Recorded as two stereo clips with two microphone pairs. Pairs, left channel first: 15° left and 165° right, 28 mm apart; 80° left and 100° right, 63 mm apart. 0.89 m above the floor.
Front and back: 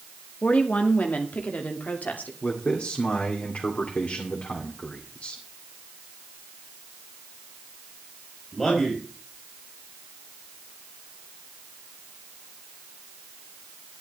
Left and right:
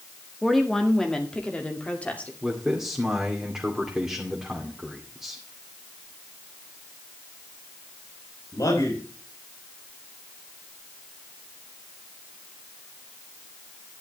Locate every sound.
0.4 s a woman speaking: 15° right, 1.6 m; by 2.3 s 10° left, 2.5 m
2.4 s a man speaking: 25° right, 2.5 m
8.5 s a man speaking: 105° left, 5.5 m